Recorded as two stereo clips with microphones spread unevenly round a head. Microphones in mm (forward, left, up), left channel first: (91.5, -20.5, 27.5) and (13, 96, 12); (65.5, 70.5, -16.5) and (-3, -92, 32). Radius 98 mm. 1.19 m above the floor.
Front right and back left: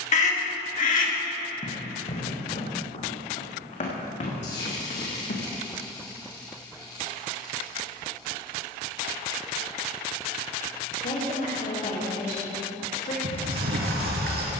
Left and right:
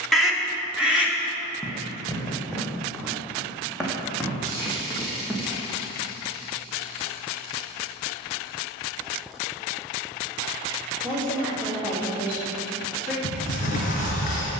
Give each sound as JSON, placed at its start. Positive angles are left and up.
{"t": 0.1, "sound": "a scream", "azimuth_deg": -20, "distance_m": 2.5}
{"t": 1.6, "sound": "running footsteps", "azimuth_deg": -15, "distance_m": 3.5}
{"t": 4.4, "sound": "frying", "azimuth_deg": -75, "distance_m": 5.5}
{"t": 11.0, "sound": "a woman speaking", "azimuth_deg": -30, "distance_m": 3.5}
{"t": 13.2, "sound": "a sliding door", "azimuth_deg": 125, "distance_m": 3.5}